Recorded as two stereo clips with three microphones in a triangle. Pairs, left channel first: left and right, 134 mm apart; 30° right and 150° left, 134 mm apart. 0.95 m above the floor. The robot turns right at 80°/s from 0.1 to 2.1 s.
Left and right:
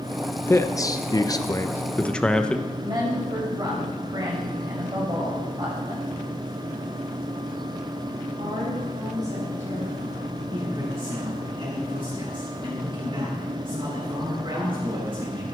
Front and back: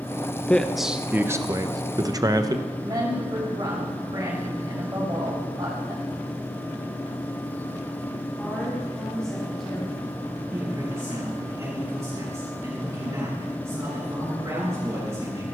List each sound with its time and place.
0.5 s a man speaking: 35° left, 0.9 m; by 2.7 s 165° left, 0.9 m
2.8 s a woman speaking: 145° right, 5.5 m
8.4 s a woman speaking: 115° right, 6 m
10.5 s a man speaking: 145° right, 8 m